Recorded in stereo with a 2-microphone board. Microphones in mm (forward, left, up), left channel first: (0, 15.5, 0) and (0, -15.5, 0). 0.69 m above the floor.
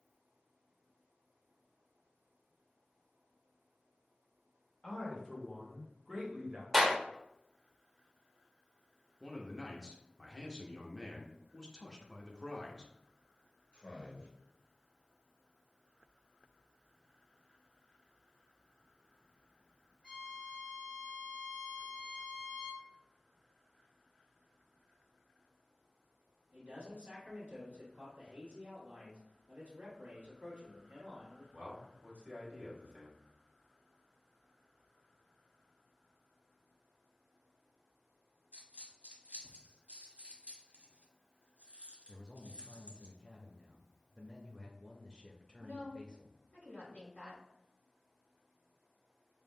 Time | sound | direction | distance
4.8 | a man speaking | 30° left (ahead or behind) | 1.2 m
6.7 | a clap | 10° right (ahead or behind) | 0.7 m
9.2 | a man speaking | 25° left (ahead or behind) | 0.7 m
13.7 | a man speaking | 35° left (ahead or behind) | 1.3 m
20.0 | a violin | 45° right (ahead or behind) | 0.9 m
26.5 | a man speaking | 55° right (ahead or behind) | 1.7 m
31.5 | a man speaking | 60° right (ahead or behind) | 1.8 m
38.5 | a dropped coin | 60° right (ahead or behind) | 0.9 m
42.1 | a man speaking | 25° left (ahead or behind) | 0.6 m
45.6 | a woman speaking | 55° left (ahead or behind) | 1.9 m